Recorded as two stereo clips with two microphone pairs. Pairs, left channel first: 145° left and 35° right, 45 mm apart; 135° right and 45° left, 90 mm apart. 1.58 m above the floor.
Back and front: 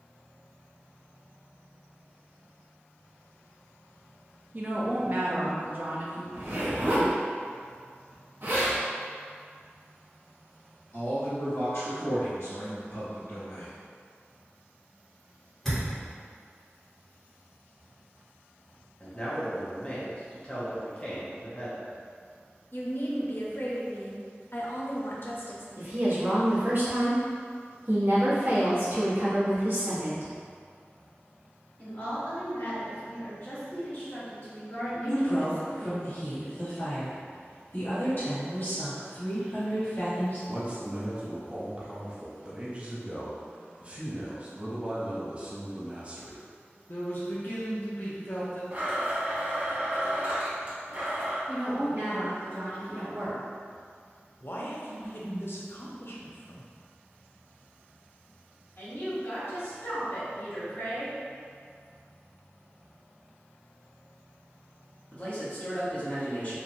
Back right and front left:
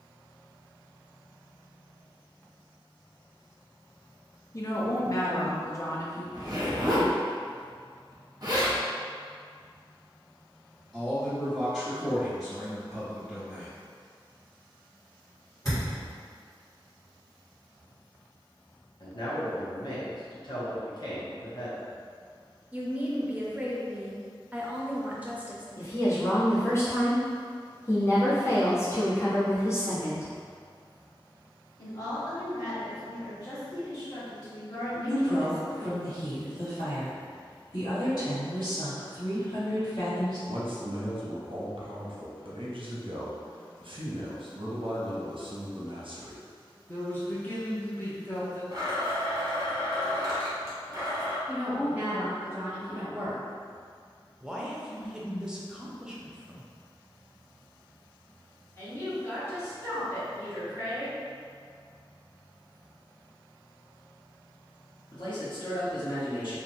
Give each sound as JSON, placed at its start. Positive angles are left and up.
{"t": 4.5, "sound": "a woman speaking", "azimuth_deg": -80, "distance_m": 0.6}
{"t": 6.3, "sound": "a zipper", "azimuth_deg": 0, "distance_m": 0.7}
{"t": 10.9, "sound": "a man speaking", "azimuth_deg": 135, "distance_m": 1.4}
{"t": 15.6, "sound": "a thud", "azimuth_deg": -140, "distance_m": 1.4}
{"t": 19.0, "sound": "a man speaking", "azimuth_deg": -155, "distance_m": 0.9}
{"t": 22.7, "sound": "a woman speaking", "azimuth_deg": 115, "distance_m": 0.5}
{"t": 25.8, "sound": "a woman speaking", "azimuth_deg": -70, "distance_m": 0.9}
{"t": 31.8, "sound": "a woman speaking", "azimuth_deg": 180, "distance_m": 1.5}
{"t": 35.1, "sound": "a woman speaking", "azimuth_deg": -170, "distance_m": 1.6}
{"t": 40.5, "sound": "a man speaking", "azimuth_deg": 30, "distance_m": 0.6}
{"t": 46.9, "sound": "a man speaking", "azimuth_deg": 165, "distance_m": 0.5}
{"t": 48.7, "sound": "a blender", "azimuth_deg": 10, "distance_m": 0.9}
{"t": 51.5, "sound": "a woman speaking", "azimuth_deg": -20, "distance_m": 1.1}
{"t": 54.4, "sound": "a man speaking", "azimuth_deg": 125, "distance_m": 0.5}
{"t": 58.8, "sound": "a woman speaking", "azimuth_deg": 165, "distance_m": 1.3}
{"t": 65.1, "sound": "a man speaking", "azimuth_deg": -160, "distance_m": 1.1}